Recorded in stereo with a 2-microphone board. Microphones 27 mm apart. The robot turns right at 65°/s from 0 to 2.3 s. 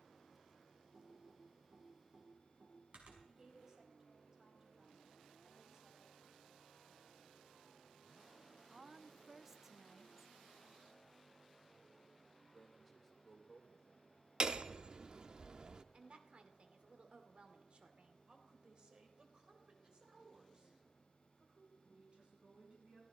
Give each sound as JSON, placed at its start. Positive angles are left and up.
{"t": 0.9, "sound": "typing on a keyboard", "side_deg": -35, "distance_m": 5.5}
{"t": 3.3, "sound": "a woman speaking", "side_deg": -20, "distance_m": 4.5}
{"t": 8.7, "sound": "a woman speaking", "side_deg": -10, "distance_m": 0.7}
{"t": 12.5, "sound": "a man speaking", "side_deg": 0, "distance_m": 2.5}
{"t": 14.4, "sound": "hammering", "side_deg": -35, "distance_m": 0.7}
{"t": 15.9, "sound": "a woman speaking", "side_deg": -45, "distance_m": 2.0}
{"t": 18.3, "sound": "a woman speaking", "side_deg": -40, "distance_m": 3.5}
{"t": 21.8, "sound": "a woman speaking", "side_deg": -40, "distance_m": 9.0}